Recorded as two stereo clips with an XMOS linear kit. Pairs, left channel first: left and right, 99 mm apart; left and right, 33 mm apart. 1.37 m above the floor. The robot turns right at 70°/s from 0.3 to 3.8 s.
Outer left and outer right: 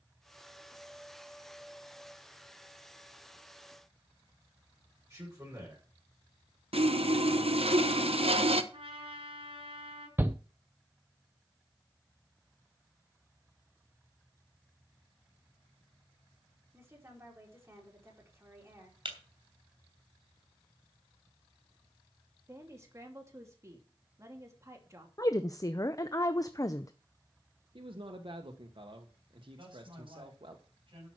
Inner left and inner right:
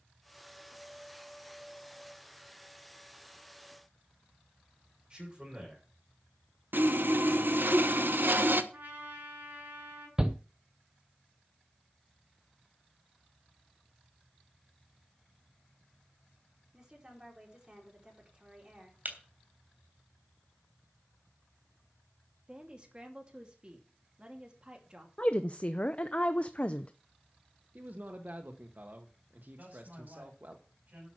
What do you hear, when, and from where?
5.1 s a man speaking: 35° right (ahead or behind), 6.5 m
6.7 s sawing: 80° right, 1.0 m
8.7 s a trumpet: 65° right (ahead or behind), 6.5 m
10.2 s a shout: 20° right (ahead or behind), 0.6 m
16.7 s a woman speaking: 25° right (ahead or behind), 4.5 m
19.1 s breaking glass: 60° right (ahead or behind), 3 m
22.5 s a woman speaking: 30° right (ahead or behind), 3 m
25.2 s a woman speaking: 35° left (ahead or behind), 0.6 m
27.8 s a man speaking: 60° right (ahead or behind), 1.3 m
29.6 s a man speaking: 55° right (ahead or behind), 8 m